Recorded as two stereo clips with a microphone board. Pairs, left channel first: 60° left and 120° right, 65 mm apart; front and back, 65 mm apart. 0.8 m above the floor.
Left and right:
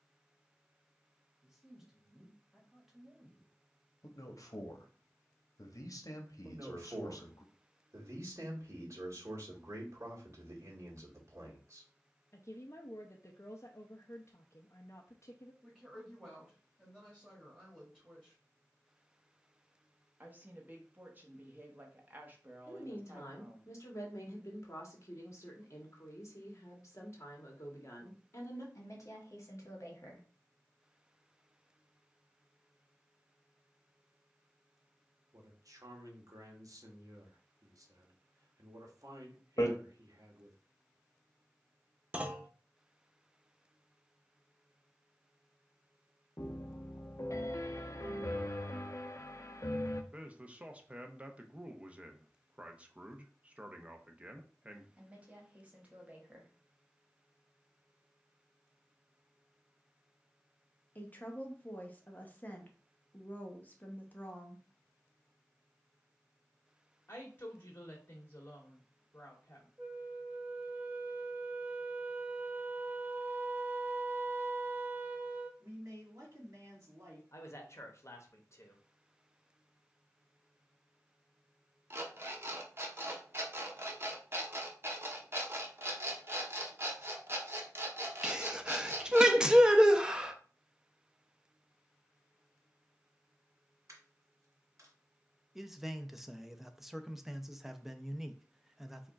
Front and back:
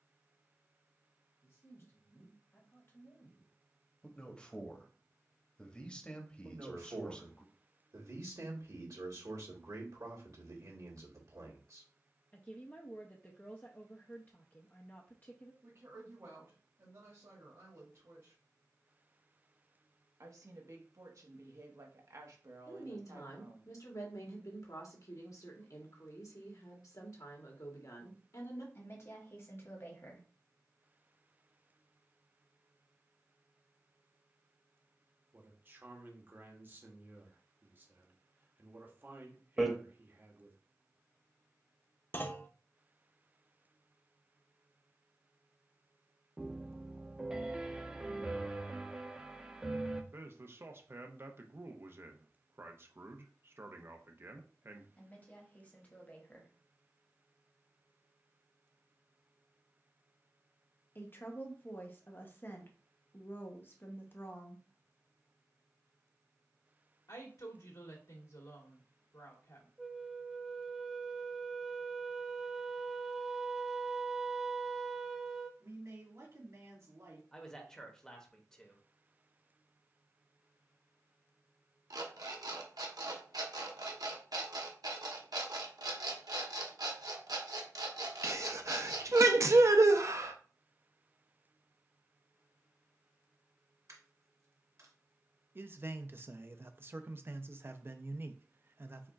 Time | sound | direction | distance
1.4 | a man speaking | 35° right | 1.7 m
4.0 | a man speaking | 70° left | 1.0 m
6.4 | a man speaking | 160° right | 1.8 m
12.3 | a woman speaking | 45° left | 0.6 m
15.6 | a woman speaking | 155° left | 1.7 m
20.2 | a woman speaking | 175° right | 1.2 m
22.7 | a woman speaking | 25° left | 1.5 m
28.8 | a woman speaking | 35° left | 1.7 m
35.3 | a man speaking | 130° right | 1.1 m
39.6 | hammering | 90° left | 0.9 m
42.1 | a clunk | 50° right | 0.5 m
46.4 | a piano | 100° left | 0.5 m
50.1 | a man speaking | 175° right | 0.7 m
55.0 | a woman speaking | 60° right | 1.4 m
61.0 | a woman speaking | 20° left | 0.9 m
67.1 | a woman speaking | 10° left | 2 m
69.8 | a flute | 105° right | 0.6 m
75.6 | a man speaking | 150° right | 2.5 m
77.3 | a man speaking | 75° left | 1.0 m
81.9 | an alarm clock | 170° right | 1.0 m
88.2 | a sneeze | 165° left | 0.7 m
93.9 | a dropped coin | 155° right | 1.7 m
95.5 | a man speaking | 160° left | 0.5 m